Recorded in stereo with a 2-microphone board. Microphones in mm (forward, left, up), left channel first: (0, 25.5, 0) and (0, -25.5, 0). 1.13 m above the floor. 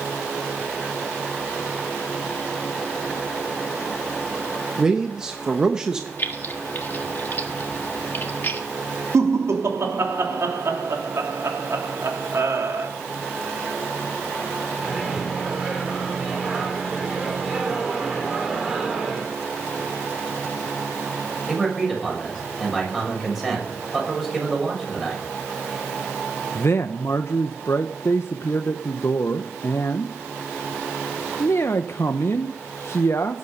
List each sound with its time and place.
4.8 s a man speaking: 15° right (ahead or behind), 0.9 m
6.2 s keys jangling: 45° left (ahead or behind), 1.6 m
9.1 s laughter: 70° right (ahead or behind), 3 m
14.8 s a microwave: 10° right (ahead or behind), 3 m
21.5 s a man speaking: 5° right (ahead or behind), 7 m
26.6 s a man speaking: 55° left (ahead or behind), 0.8 m